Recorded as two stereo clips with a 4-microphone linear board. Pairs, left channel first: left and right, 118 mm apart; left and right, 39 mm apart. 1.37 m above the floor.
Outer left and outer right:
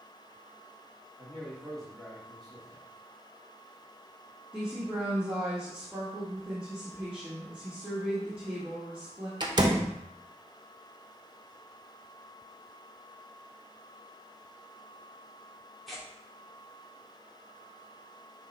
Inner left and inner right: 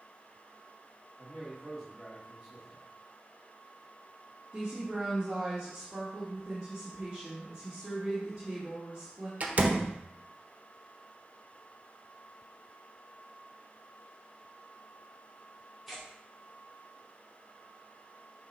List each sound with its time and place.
1.2 s a man speaking: centre (ahead or behind), 2 m
4.5 s a woman speaking: 10° right (ahead or behind), 1.8 m
9.4 s a door slam: 40° right (ahead or behind), 1.1 m
15.9 s tearing paper: centre (ahead or behind), 2.5 m